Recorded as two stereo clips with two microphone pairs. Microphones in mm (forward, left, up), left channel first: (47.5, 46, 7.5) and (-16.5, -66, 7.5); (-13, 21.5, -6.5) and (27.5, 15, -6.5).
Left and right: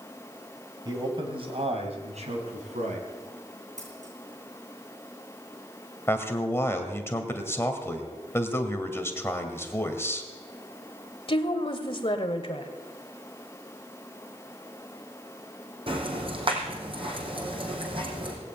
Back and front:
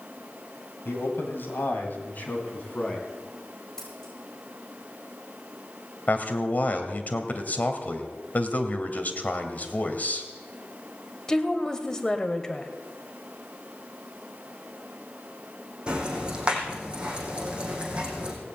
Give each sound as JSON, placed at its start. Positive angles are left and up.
{"t": 0.8, "sound": "a man speaking", "azimuth_deg": -175, "distance_m": 3.0}
{"t": 3.8, "sound": "scissors", "azimuth_deg": -115, "distance_m": 7.5}
{"t": 6.1, "sound": "a man speaking", "azimuth_deg": 130, "distance_m": 2.0}
{"t": 11.3, "sound": "a woman speaking", "azimuth_deg": 100, "distance_m": 1.9}
{"t": 15.9, "sound": "ticking", "azimuth_deg": -75, "distance_m": 4.0}